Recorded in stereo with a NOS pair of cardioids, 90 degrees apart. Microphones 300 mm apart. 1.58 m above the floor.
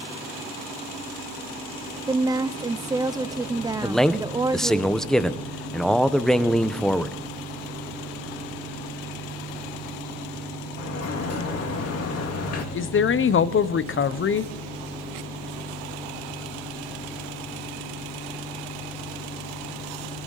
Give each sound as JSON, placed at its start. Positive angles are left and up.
{"t": 2.1, "sound": "a woman speaking", "azimuth_deg": -10, "distance_m": 0.7}
{"t": 3.8, "sound": "a man speaking", "azimuth_deg": 0, "distance_m": 0.9}
{"t": 10.8, "sound": "a sliding door", "azimuth_deg": 55, "distance_m": 2.0}
{"t": 12.8, "sound": "a woman speaking", "azimuth_deg": 40, "distance_m": 0.8}